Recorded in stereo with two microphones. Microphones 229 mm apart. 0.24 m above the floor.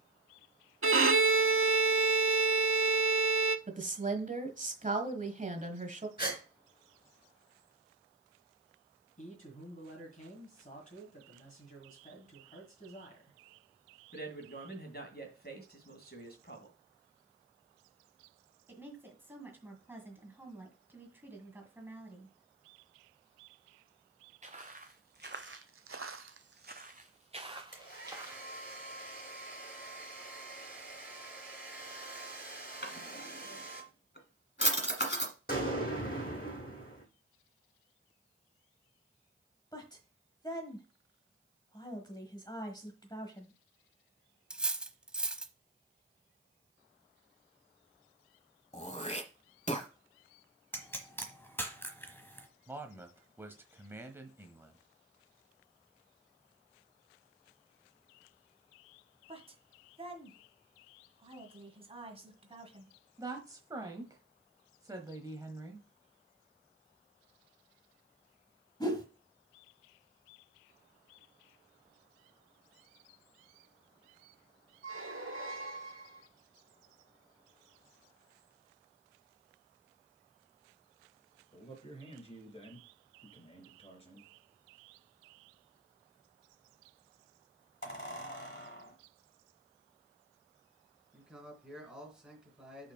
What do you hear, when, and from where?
0.8 s a violin: 65° right (ahead or behind), 0.5 m
3.7 s a woman speaking: 35° right (ahead or behind), 1.3 m
6.2 s a gasp: 40° left (ahead or behind), 3.5 m
9.2 s a man speaking: 35° left (ahead or behind), 2 m
14.1 s a man speaking: 45° left (ahead or behind), 2 m
18.7 s a woman speaking: 10° right (ahead or behind), 2 m
24.4 s footsteps: 30° right (ahead or behind), 1.3 m; by 28.4 s 15° right (ahead or behind), 1.8 m
27.7 s a hair dryer: 40° left (ahead or behind), 3.5 m
32.8 s a drawer: 55° left (ahead or behind), 1.4 m
35.5 s an explosion: 40° left (ahead or behind), 3 m
39.7 s a woman speaking: 20° left (ahead or behind), 1.2 m
44.5 s cutlery clinking: 5° right (ahead or behind), 0.7 m
48.7 s throat clearing: 30° left (ahead or behind), 1.1 m
50.7 s a pop: 10° left (ahead or behind), 1.1 m
52.7 s a man speaking: 10° right (ahead or behind), 0.9 m
59.3 s a woman speaking: 25° right (ahead or behind), 1.7 m
63.2 s a woman speaking: 15° right (ahead or behind), 1.0 m
68.8 s a whoosh: 20° left (ahead or behind), 1.2 m
74.8 s a squeak: 60° right (ahead or behind), 1.8 m
81.5 s a man speaking: 25° left (ahead or behind), 3 m
85.5 s a squeak: 50° left (ahead or behind), 1.3 m
91.1 s a man speaking: 5° right (ahead or behind), 3 m